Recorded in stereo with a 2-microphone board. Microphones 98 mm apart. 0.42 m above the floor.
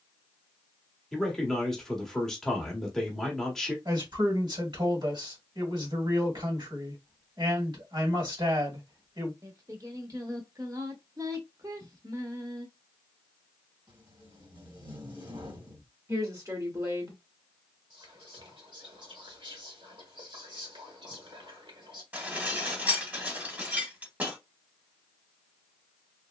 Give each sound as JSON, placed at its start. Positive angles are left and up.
{"t": 1.1, "sound": "a man speaking", "side_deg": 5, "distance_m": 1.3}
{"t": 3.9, "sound": "a man speaking", "side_deg": -55, "distance_m": 1.9}
{"t": 9.4, "sound": "singing", "side_deg": -40, "distance_m": 0.8}
{"t": 13.9, "sound": "tape being pulled", "side_deg": -65, "distance_m": 2.5}
{"t": 16.1, "sound": "a woman speaking", "side_deg": -35, "distance_m": 1.5}
{"t": 17.9, "sound": "whispering", "side_deg": -65, "distance_m": 2.5}
{"t": 22.1, "sound": "dishes clattering", "side_deg": -20, "distance_m": 1.2}